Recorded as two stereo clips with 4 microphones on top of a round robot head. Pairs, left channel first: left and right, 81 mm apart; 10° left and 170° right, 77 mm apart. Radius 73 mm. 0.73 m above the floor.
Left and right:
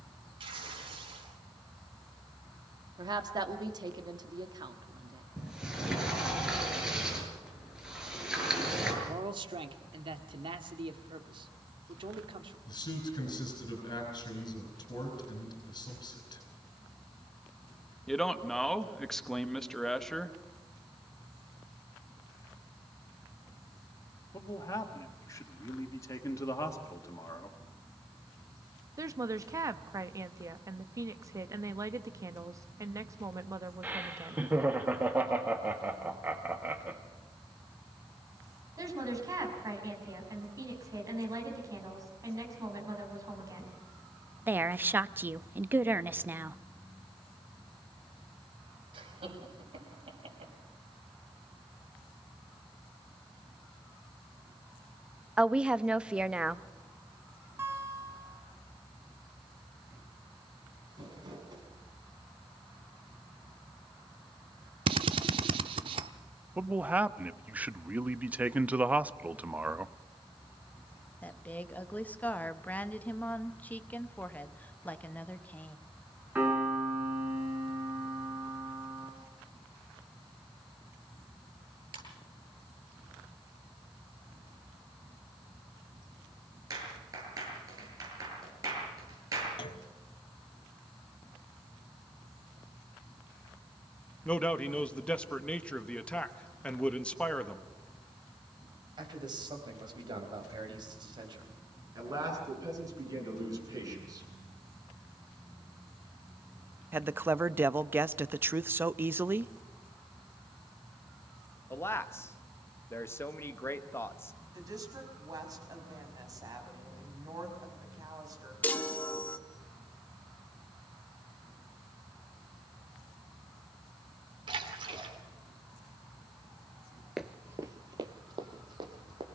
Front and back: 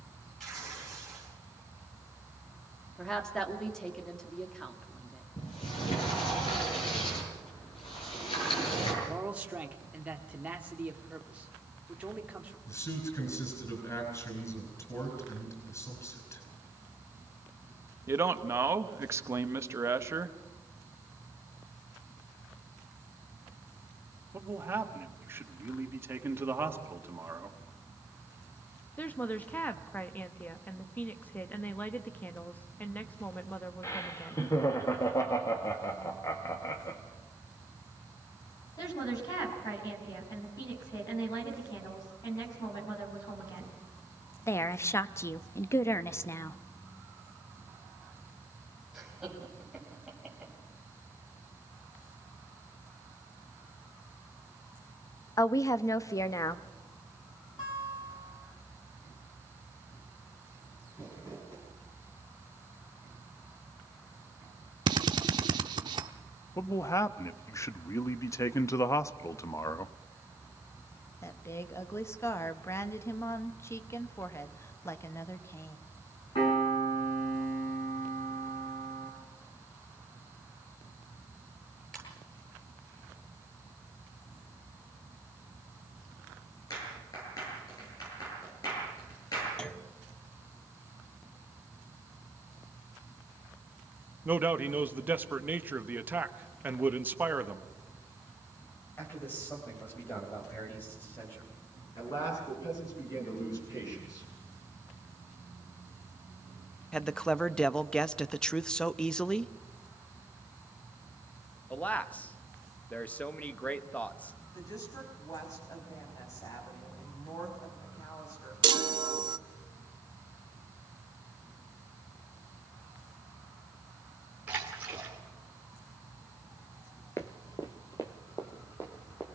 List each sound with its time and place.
0.4 s tearing paper: 75° right, 7 m
3.0 s a woman speaking: 75° right, 1.9 m
5.4 s a sliding door: 10° right, 7.5 m
9.0 s a man speaking: 100° right, 1.7 m
12.7 s a man speaking: 55° left, 5.5 m
18.1 s a man speaking: 170° left, 1.2 m
24.3 s a man speaking: 135° left, 1.8 m
29.0 s a woman speaking: 55° right, 0.8 m
33.8 s laughter: 30° right, 1.5 m
38.8 s a woman speaking: 40° right, 6.5 m
44.5 s a woman speaking: 35° right, 0.6 m
48.9 s laughter: 85° right, 5.5 m
55.4 s a woman speaking: 15° right, 0.7 m
57.6 s a guitar: 30° right, 4 m
60.9 s crumpling: 55° right, 6 m
64.9 s a drill: 125° right, 0.5 m
66.6 s a man speaking: 25° right, 0.7 m
71.2 s a woman speaking: 30° left, 1.1 m
76.3 s a piano: 20° right, 7.5 m
81.9 s a ringtone: 75° right, 9 m
86.7 s a clap: 45° right, 9.5 m
89.6 s a clunk: 85° left, 1.5 m
94.2 s a man speaking: 150° left, 1.0 m
99.0 s a man speaking: 60° right, 4.5 m
102.0 s a man speaking: 45° right, 8 m
106.9 s a man speaking: 60° right, 0.5 m
111.7 s a man speaking: 65° left, 1.1 m
114.5 s a woman speaking: 45° right, 5 m
118.6 s a chime: 165° left, 0.7 m
124.5 s a splash: 100° right, 3 m
127.2 s running footsteps: 5° right, 0.7 m; by 129.2 s 65° right, 2.5 m